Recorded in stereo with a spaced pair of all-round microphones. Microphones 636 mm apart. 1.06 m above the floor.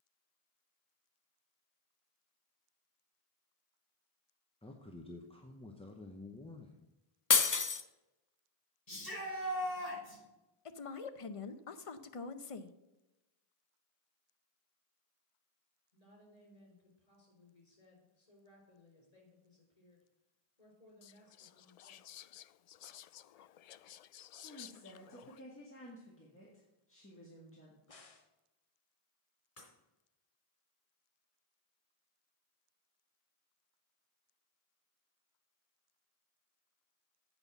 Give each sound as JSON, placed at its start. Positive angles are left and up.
{"t": 4.6, "sound": "a man speaking", "side_deg": 10, "distance_m": 0.8}
{"t": 7.3, "sound": "breaking glass", "side_deg": 30, "distance_m": 0.6}
{"t": 8.9, "sound": "a shout", "side_deg": 75, "distance_m": 5.5}
{"t": 10.7, "sound": "a woman speaking", "side_deg": 55, "distance_m": 0.8}
{"t": 15.9, "sound": "a woman speaking", "side_deg": 80, "distance_m": 4.5}
{"t": 21.0, "sound": "whispering", "side_deg": 75, "distance_m": 0.5}
{"t": 24.4, "sound": "a woman speaking", "side_deg": 20, "distance_m": 1.7}
{"t": 27.9, "sound": "a crack", "side_deg": 60, "distance_m": 1.2}
{"t": 29.6, "sound": "breaking glass", "side_deg": 70, "distance_m": 3.5}